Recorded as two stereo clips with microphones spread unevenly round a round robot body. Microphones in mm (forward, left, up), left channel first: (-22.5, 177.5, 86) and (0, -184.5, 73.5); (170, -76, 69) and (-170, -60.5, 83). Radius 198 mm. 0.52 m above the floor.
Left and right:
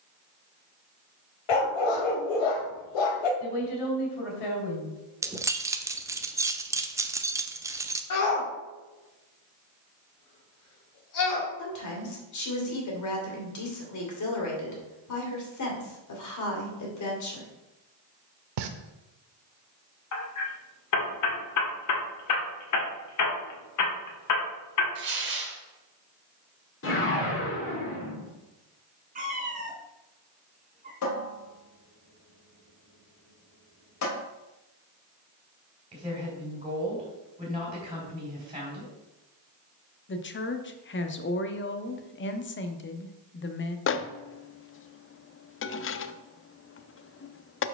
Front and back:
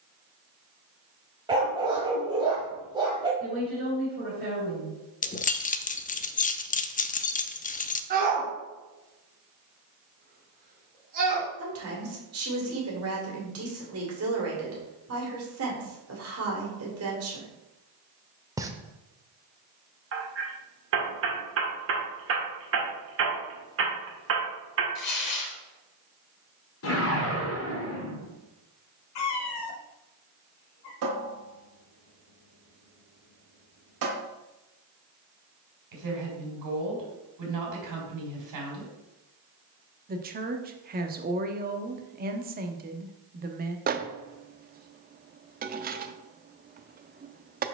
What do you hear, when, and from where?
1.5 s a dog barking: 100° left, 1.3 m
3.4 s a woman speaking: 110° left, 3 m
5.2 s keys jangling: 20° right, 0.5 m
8.1 s a shout: 115° left, 1.6 m
11.6 s a woman speaking: 130° left, 2.5 m
18.6 s a pop: 100° right, 0.8 m
20.1 s hammering: 130° left, 1.6 m
24.9 s tearing paper: 25° right, 1.8 m
26.8 s a whoosh: 40° left, 1.8 m
29.1 s a cat meowing: 15° right, 1.4 m
31.0 s a cupboard door: 140° left, 1.4 m
35.9 s a woman speaking: 165° right, 3 m
40.1 s a woman speaking: 130° left, 0.8 m
43.9 s a microwave: 130° left, 0.5 m